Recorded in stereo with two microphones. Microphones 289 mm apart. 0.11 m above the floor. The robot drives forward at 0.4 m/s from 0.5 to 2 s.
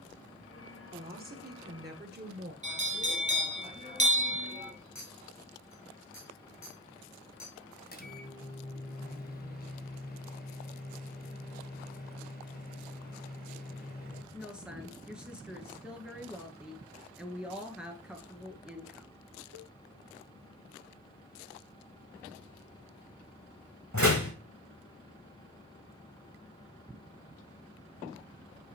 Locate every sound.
0.9 s a woman speaking: 30° right (ahead or behind), 1.9 m; by 2.5 s 35° right (ahead or behind), 1.7 m
2.6 s a bell: 25° right (ahead or behind), 1.4 m
5.0 s a clink: 70° left (ahead or behind), 3.5 m
7.9 s a microwave: 35° left (ahead or behind), 1.3 m
14.3 s a woman speaking: 5° right (ahead or behind), 1.3 m
19.5 s a cowbell: 70° right (ahead or behind), 2.5 m
23.9 s a door slam: 70° left (ahead or behind), 4 m